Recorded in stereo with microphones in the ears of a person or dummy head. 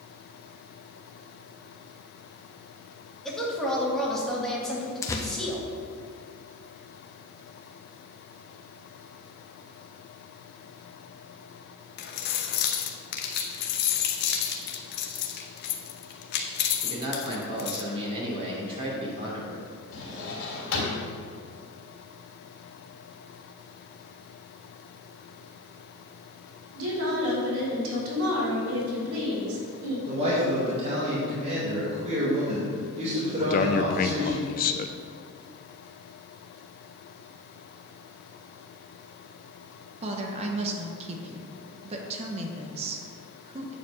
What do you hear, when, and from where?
3.2 s a woman speaking: centre (ahead or behind), 2 m
5.0 s tearing paper: 20° left (ahead or behind), 0.7 m
12.0 s keys jangling: 60° left (ahead or behind), 0.9 m
16.8 s a man speaking: 35° right (ahead or behind), 3 m
19.9 s a drawer: 75° left (ahead or behind), 3 m
26.7 s a woman speaking: 80° right, 3 m
30.1 s a man speaking: 40° right (ahead or behind), 1.9 m
33.4 s a man speaking: 45° left (ahead or behind), 0.6 m
40.0 s a woman speaking: 40° right (ahead or behind), 1.0 m